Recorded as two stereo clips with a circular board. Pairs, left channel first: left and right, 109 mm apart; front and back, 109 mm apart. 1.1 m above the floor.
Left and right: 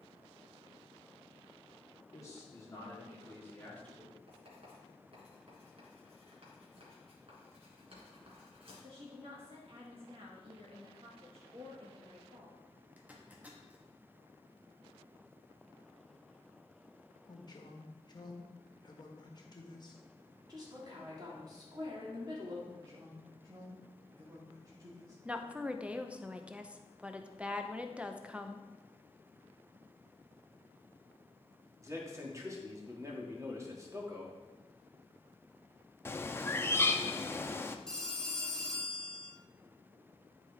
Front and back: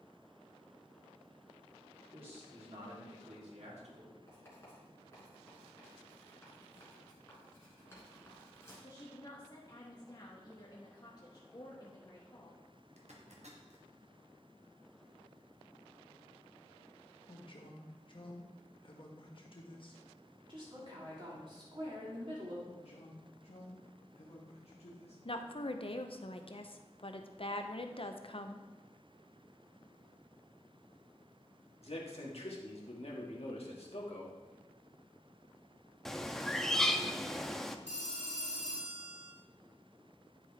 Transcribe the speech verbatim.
This is not an ecclesiastical. But she did not set Agnes down either in the cottage or in the great hall. Oh, John, John, have I brought you to this? Just look how I got him square in the middle of it. John, John, have I brought you to this? Not for a day or so, I guess, but it's bad when it does come. His eccentricities would never be noticed at Stokoe.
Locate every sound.
2.1 s a man speaking: 150° left, 3.5 m; by 4.1 s 170° left, 2 m
4.3 s writing: 65° right, 3 m
8.8 s a woman speaking: 55° right, 1.2 m
13.0 s a zipper: 165° right, 1.2 m
17.3 s a man speaking: 40° left, 1.4 m
20.5 s a woman speaking: 140° right, 3 m
22.7 s a man speaking: 30° right, 1.3 m
25.2 s a woman speaking: 15° right, 0.6 m
31.8 s a man speaking: 25° right, 1.7 m
36.0 s a bird: 80° left, 0.5 m
37.9 s a phone ringing: 175° left, 1.9 m